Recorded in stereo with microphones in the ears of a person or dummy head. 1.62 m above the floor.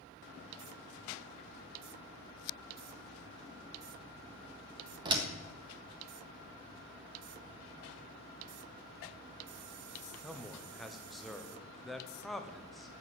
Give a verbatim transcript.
Someone has observed that Providence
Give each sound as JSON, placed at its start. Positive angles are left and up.
{"t": 5.0, "sound": "a door slam", "side_deg": -25, "distance_m": 1.5}
{"t": 10.2, "sound": "a man speaking", "side_deg": 5, "distance_m": 1.0}